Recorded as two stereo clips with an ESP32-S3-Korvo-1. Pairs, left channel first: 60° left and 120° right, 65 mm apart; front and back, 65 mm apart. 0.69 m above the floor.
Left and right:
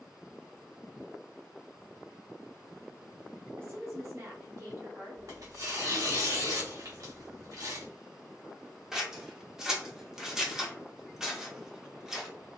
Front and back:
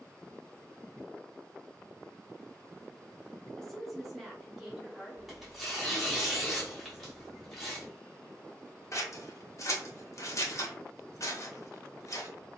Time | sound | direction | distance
3.6 | a woman speaking | 80° right | 0.9 m
5.1 | tearing paper | 90° right | 1.1 m
8.9 | scissors | 40° right | 0.8 m